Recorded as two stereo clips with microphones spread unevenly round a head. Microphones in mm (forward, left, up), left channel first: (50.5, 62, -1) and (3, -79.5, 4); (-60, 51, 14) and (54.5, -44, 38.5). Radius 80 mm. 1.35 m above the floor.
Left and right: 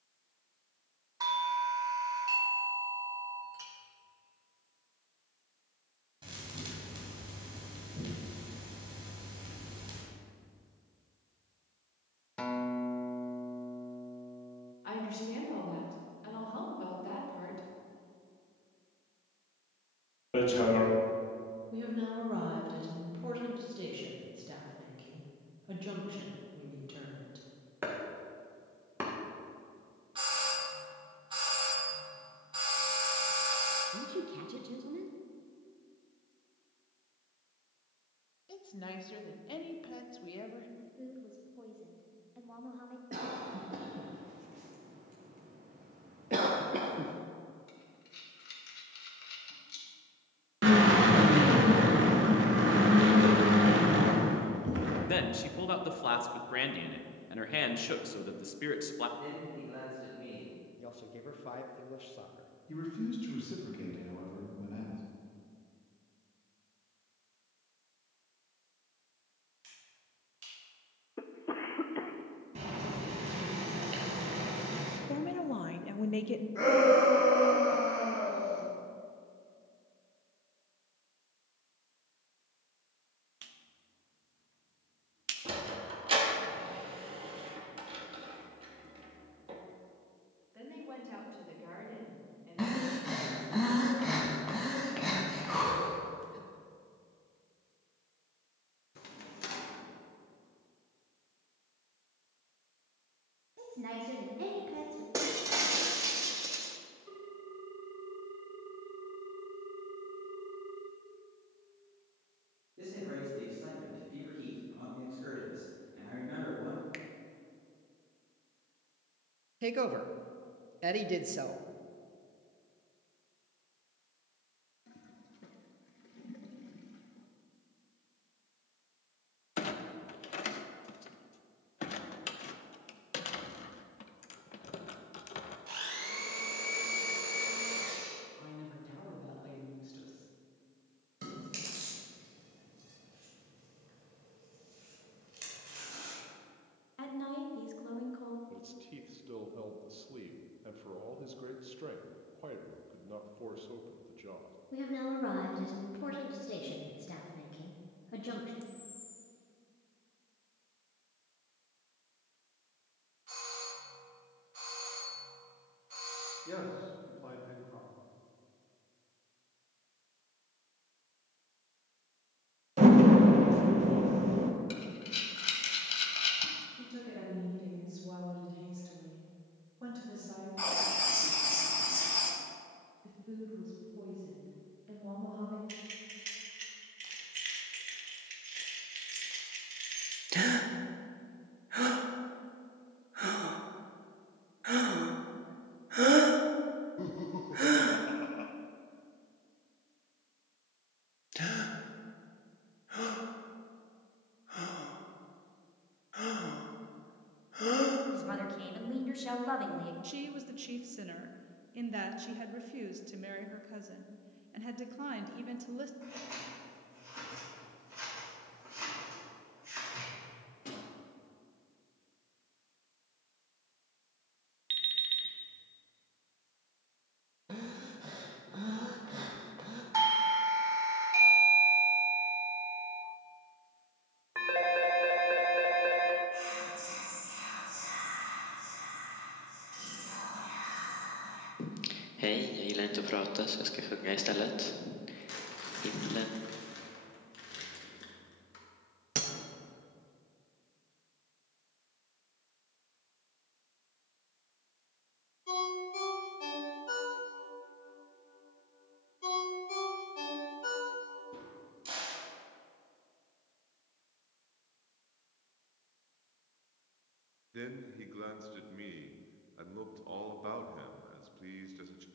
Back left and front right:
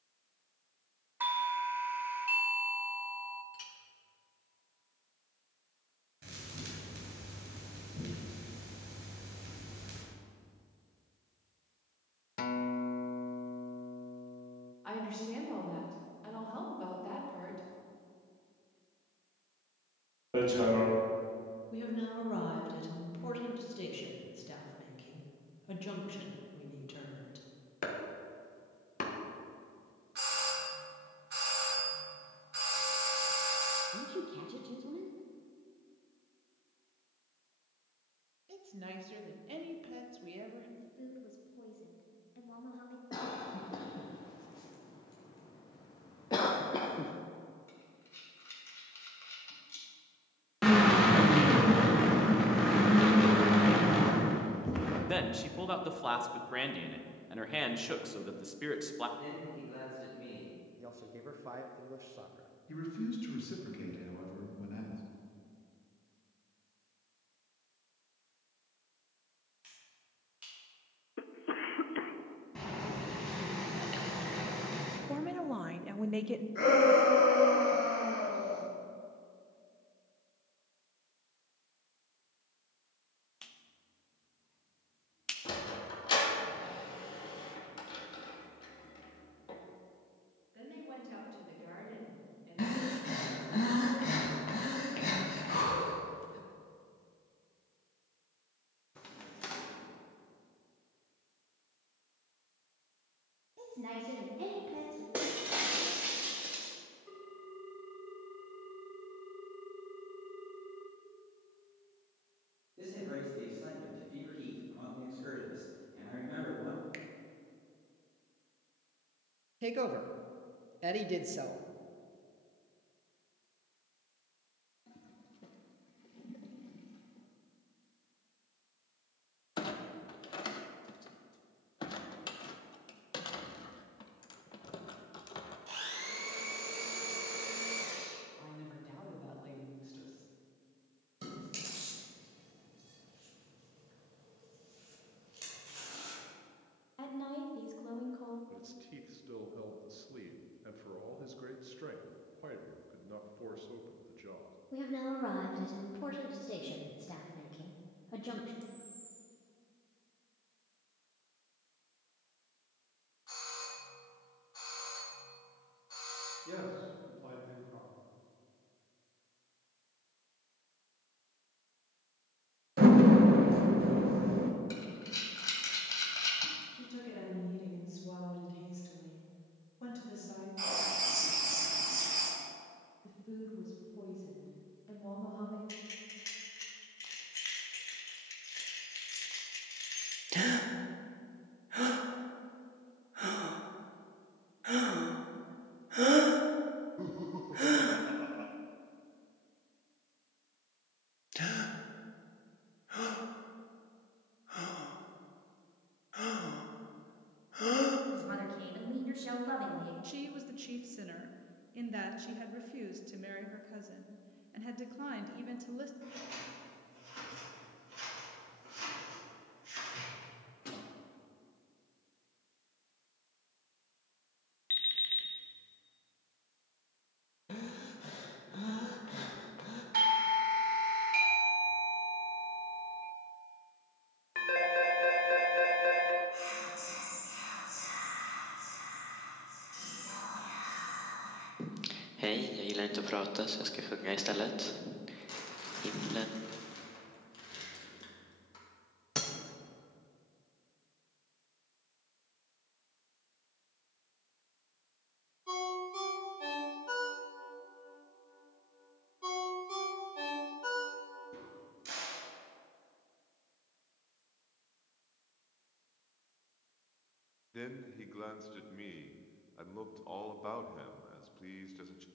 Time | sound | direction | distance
1.2 | a doorbell | 120° right | 0.6 m
3.5 | a clink | straight behind | 1.0 m
6.2 | a thud | 55° right | 2.5 m
12.4 | a guitar | 155° left | 0.5 m
14.8 | a woman speaking | 55° left | 3 m
20.3 | hammering | 25° left | 1.5 m
21.7 | a woman speaking | 170° right | 1.6 m
27.8 | chopping | 175° left | 1.3 m
30.1 | a doorbell | 55° right | 2.5 m
33.9 | a woman speaking | 90° right | 0.6 m
38.5 | a woman speaking | 15° left | 0.8 m
40.8 | a woman speaking | 170° left | 1.4 m
43.1 | a cough | 155° right | 0.6 m
47.7 | breathing | 70° left | 1.6 m
50.6 | a drill | 130° right | 1.4 m
55.1 | a man speaking | 50° left | 0.8 m
59.2 | a man speaking | 175° left | 1.8 m
60.8 | a man speaking | 35° left | 0.7 m
62.7 | a man speaking | 130° left | 2 m
69.6 | a finger snap | 120° right | 3.5 m
71.2 | a cough | 145° left | 0.6 m
72.5 | boiling | 125° right | 1.6 m
75.1 | a woman speaking | 55° left | 0.5 m
76.5 | a shout | 145° left | 1.7 m
83.4 | a clap | 135° right | 0.6 m
85.5 | a sliding door | 155° right | 1.0 m
90.5 | a woman speaking | 35° right | 3 m
92.6 | breathing | 165° left | 1.5 m
99.0 | a crack | 60° left | 1.6 m
103.6 | a woman speaking | 90° right | 1.1 m
105.1 | breaking glass | 80° right | 0.8 m
107.1 | a ringtone | 90° right | 0.8 m
112.8 | a man speaking | 100° right | 3.5 m
116.9 | a finger snap | 20° right | 0.7 m
119.6 | a woman speaking | 80° right | 0.6 m
124.9 | a toilet flushing | 85° left | 0.8 m
129.6 | a clunk | 80° left | 0.5 m
135.7 | a blender | 90° right | 2.0 m
138.4 | a woman speaking | 55° left | 3.5 m
141.2 | chewing | 90° right | 3 m
147.0 | a woman speaking | 80° left | 1.3 m
148.5 | a man speaking | 60° right | 0.8 m
154.7 | a woman speaking | 80° left | 1.0 m
158.6 | a camera shutter | 20° left | 1.3 m
163.3 | a doorbell | 155° right | 3.5 m
166.4 | a man speaking | straight ahead | 2.5 m
172.8 | a door slam | 65° right | 0.9 m
174.7 | breathing | 70° left | 1.4 m
176.7 | a woman speaking | 175° right | 2.5 m
180.6 | writing | 5° right | 1.7 m
183.0 | a woman speaking | 150° right | 1.7 m
185.7 | keys jangling | 145° right | 1.2 m
190.3 | a gasp | 85° right | 0.7 m
197.0 | laughter | 30° left | 0.6 m
201.3 | a gasp | 115° left | 0.8 m
208.1 | a woman speaking | 20° right | 1.6 m
210.0 | a woman speaking | 75° right | 0.7 m
216.0 | scissors | 35° right | 3 m
220.2 | a microwave | 120° left | 2 m
224.7 | an alarm clock | 140° right | 0.7 m
227.5 | breathing | 170° right | 0.9 m
229.9 | a doorbell | 40° right | 0.9 m
234.3 | a phone ringing | 175° left | 1.1 m
236.3 | whispering | 150° right | 4 m
241.6 | singing | 55° left | 0.6 m
245.3 | crumpling | 80° left | 1.8 m
249.2 | breaking glass | 130° right | 0.8 m
255.5 | a ringtone | 40° left | 3 m
261.3 | a crack | 55° right | 1.3 m
267.5 | a man speaking | 135° right | 0.6 m